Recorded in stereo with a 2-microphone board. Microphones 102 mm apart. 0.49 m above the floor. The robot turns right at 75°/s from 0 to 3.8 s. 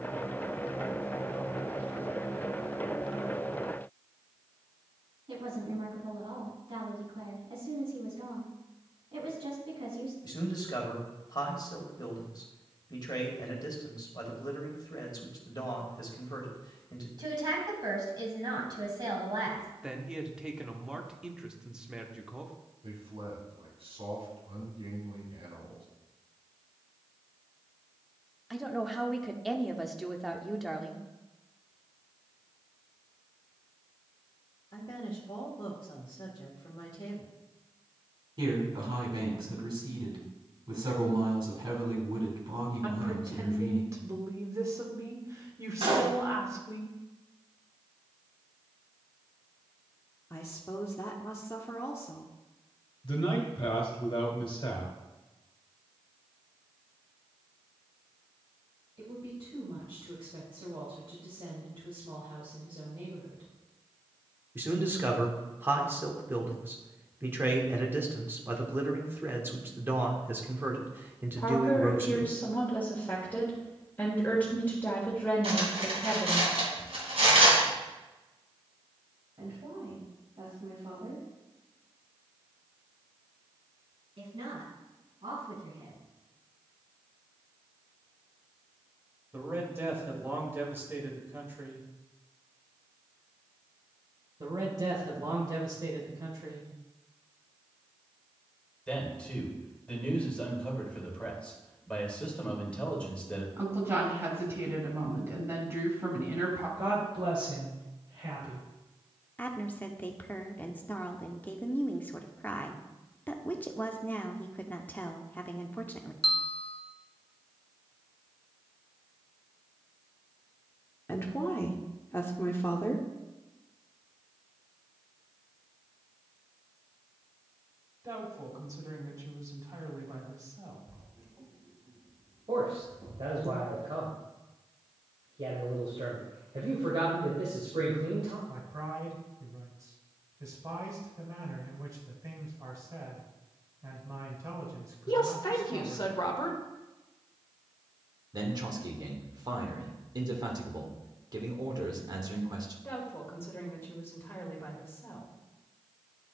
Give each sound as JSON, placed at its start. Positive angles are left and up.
{"t": 5.3, "sound": "a woman speaking", "side_deg": -65, "distance_m": 3.5}
{"t": 10.2, "sound": "a man speaking", "side_deg": 45, "distance_m": 1.8}
{"t": 17.2, "sound": "a woman speaking", "side_deg": -45, "distance_m": 3.5}
{"t": 19.8, "sound": "a man speaking", "side_deg": -10, "distance_m": 0.8}
{"t": 22.8, "sound": "a man speaking", "side_deg": -70, "distance_m": 3.0}
{"t": 28.5, "sound": "a woman speaking", "side_deg": 0, "distance_m": 0.8}
{"t": 34.7, "sound": "a woman speaking", "side_deg": 45, "distance_m": 1.5}
{"t": 38.4, "sound": "a man speaking", "side_deg": -50, "distance_m": 3.5}
{"t": 42.8, "sound": "a woman speaking", "side_deg": -30, "distance_m": 1.5}
{"t": 45.8, "sound": "a door slam", "side_deg": -75, "distance_m": 3.0}
{"t": 50.3, "sound": "a woman speaking", "side_deg": 25, "distance_m": 0.8}
{"t": 53.0, "sound": "a man speaking", "side_deg": 50, "distance_m": 1.9}
{"t": 59.0, "sound": "a woman speaking", "side_deg": -60, "distance_m": 2.5}
{"t": 64.5, "sound": "a man speaking", "side_deg": -20, "distance_m": 1.3}
{"t": 71.4, "sound": "a woman speaking", "side_deg": 20, "distance_m": 1.8}
{"t": 75.4, "sound": "cutlery clinking", "side_deg": -80, "distance_m": 2.5}
{"t": 79.4, "sound": "a woman speaking", "side_deg": -55, "distance_m": 3.0}
{"t": 84.2, "sound": "a woman speaking", "side_deg": -70, "distance_m": 4.0}
{"t": 89.3, "sound": "a man speaking", "side_deg": -20, "distance_m": 1.8}
{"t": 94.4, "sound": "a man speaking", "side_deg": -45, "distance_m": 1.6}
{"t": 98.9, "sound": "a man speaking", "side_deg": 10, "distance_m": 2.0}
{"t": 103.6, "sound": "a woman speaking", "side_deg": -25, "distance_m": 2.5}
{"t": 106.8, "sound": "a woman speaking", "side_deg": -55, "distance_m": 2.0}
{"t": 109.4, "sound": "a woman speaking", "side_deg": 15, "distance_m": 0.7}
{"t": 116.2, "sound": "a bell", "side_deg": 65, "distance_m": 0.8}
{"t": 121.1, "sound": "a woman speaking", "side_deg": 25, "distance_m": 0.9}
{"t": 128.0, "sound": "a woman speaking", "side_deg": -35, "distance_m": 2.5}
{"t": 130.9, "sound": "writing", "side_deg": -35, "distance_m": 2.0}
{"t": 132.5, "sound": "a man speaking", "side_deg": -65, "distance_m": 1.7}
{"t": 138.5, "sound": "a man speaking", "side_deg": -35, "distance_m": 2.5}
{"t": 145.1, "sound": "a woman speaking", "side_deg": 45, "distance_m": 1.2}
{"t": 148.3, "sound": "a man speaking", "side_deg": -45, "distance_m": 1.4}
{"t": 152.8, "sound": "a woman speaking", "side_deg": 25, "distance_m": 2.0}